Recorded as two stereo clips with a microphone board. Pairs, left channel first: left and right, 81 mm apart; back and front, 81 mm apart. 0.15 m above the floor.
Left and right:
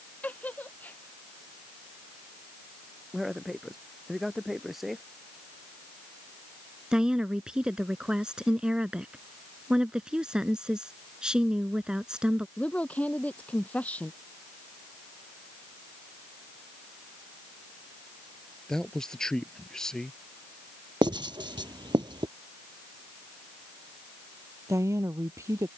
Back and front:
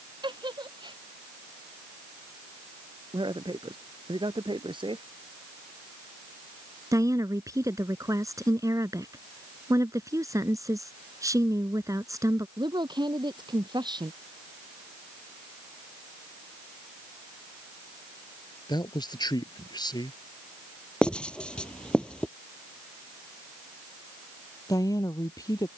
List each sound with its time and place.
0.2 s a giggle: 20° left
3.1 s a man speaking: straight ahead
6.9 s a woman speaking: 15° right
12.6 s a woman speaking: 20° left
18.7 s a man speaking: 175° left
21.0 s writing: 105° right
24.7 s a woman speaking: 140° right